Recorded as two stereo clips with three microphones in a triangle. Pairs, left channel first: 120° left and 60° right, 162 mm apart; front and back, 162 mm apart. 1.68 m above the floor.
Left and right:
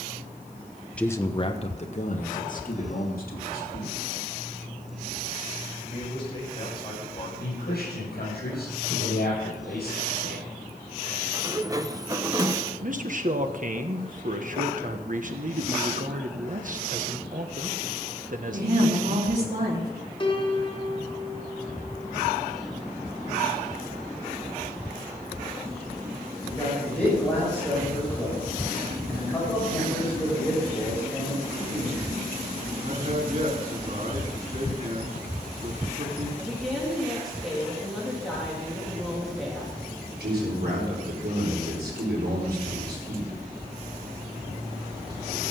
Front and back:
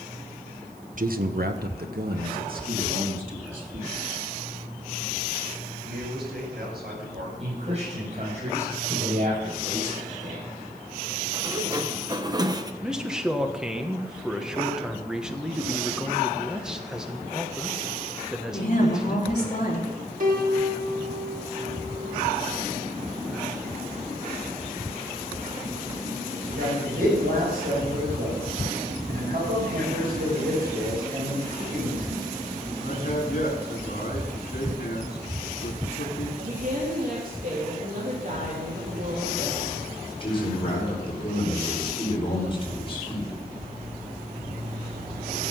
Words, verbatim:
Jason grabbed up the gun and skidded almost to his feet. Real estate outside the park. In Christian countries, they have to place it. Mister Shaw came for a short time recently to be regarded less as an author than as an yeah, all his life. Got a big glass slate with a boat, and a couple of campers with a little bit, and a few. Yes, it's all right. Began the next day, another died in the middle of the day. Jason grabbed up the gun and skidded almost to his feet.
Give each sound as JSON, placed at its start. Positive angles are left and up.
{"t": 1.0, "sound": "a man speaking", "azimuth_deg": -155, "distance_m": 1.0}
{"t": 5.8, "sound": "a man speaking", "azimuth_deg": 175, "distance_m": 7.0}
{"t": 7.4, "sound": "a man speaking", "azimuth_deg": 130, "distance_m": 7.5}
{"t": 11.3, "sound": "a sliding door", "azimuth_deg": -125, "distance_m": 0.8}
{"t": 12.8, "sound": "a man speaking", "azimuth_deg": -95, "distance_m": 1.2}
{"t": 18.5, "sound": "a woman speaking", "azimuth_deg": -40, "distance_m": 3.5}
{"t": 20.2, "sound": "a piano", "azimuth_deg": 175, "distance_m": 1.7}
{"t": 26.5, "sound": "a man speaking", "azimuth_deg": -160, "distance_m": 6.5}
{"t": 32.8, "sound": "a man speaking", "azimuth_deg": -20, "distance_m": 4.0}
{"t": 36.4, "sound": "a woman speaking", "azimuth_deg": -150, "distance_m": 3.0}
{"t": 40.2, "sound": "a man speaking", "azimuth_deg": -55, "distance_m": 5.0}